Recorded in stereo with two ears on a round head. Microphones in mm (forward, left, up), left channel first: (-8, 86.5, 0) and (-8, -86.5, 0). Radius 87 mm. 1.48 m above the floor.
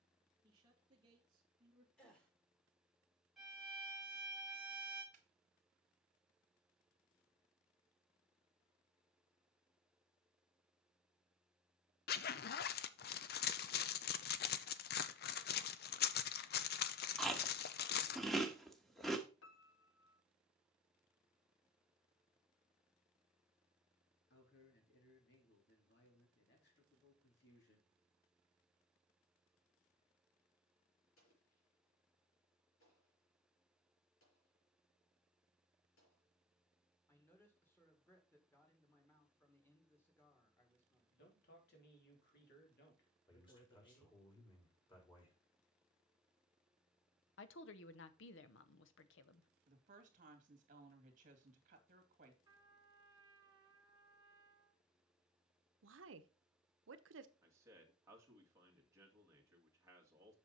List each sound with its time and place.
0.4 s a man speaking: 20° right (ahead or behind), 1.5 m
2.0 s a gasp: 5° left (ahead or behind), 2 m
3.4 s a violin: centre (ahead or behind), 2 m
5.1 s a snare drum: 40° right (ahead or behind), 1.8 m
12.1 s a zipper: 55° left (ahead or behind), 0.6 m
17.2 s chewing: centre (ahead or behind), 1.1 m
19.4 s a piano: 75° left (ahead or behind), 1.0 m
24.3 s a man speaking: 60° left (ahead or behind), 3.5 m
31.2 s an explosion: 75° left (ahead or behind), 5.5 m
37.1 s a man speaking: 10° left (ahead or behind), 2 m
41.2 s a man speaking: 60° left (ahead or behind), 3.5 m
43.3 s a man speaking: 25° left (ahead or behind), 4.5 m
47.4 s a woman speaking: 70° left (ahead or behind), 0.8 m
49.7 s a woman speaking: 40° right (ahead or behind), 2 m
52.5 s a trumpet: 20° right (ahead or behind), 1.6 m
55.8 s a woman speaking: 70° right (ahead or behind), 0.9 m
57.4 s a man speaking: 15° right (ahead or behind), 2.0 m